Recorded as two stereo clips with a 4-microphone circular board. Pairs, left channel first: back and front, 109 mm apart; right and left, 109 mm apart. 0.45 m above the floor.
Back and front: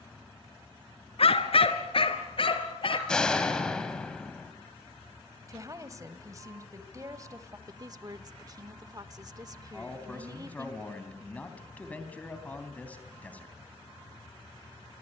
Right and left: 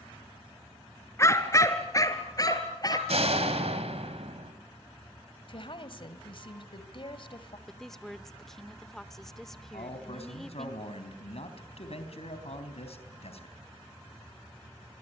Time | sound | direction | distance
1.2 | a dog barking | 155° right | 1.6 m
3.1 | a door slam | 95° left | 2.5 m
5.5 | a woman speaking | 55° right | 2 m
7.7 | a woman speaking | 5° right | 0.9 m
9.7 | a man speaking | 105° right | 3.5 m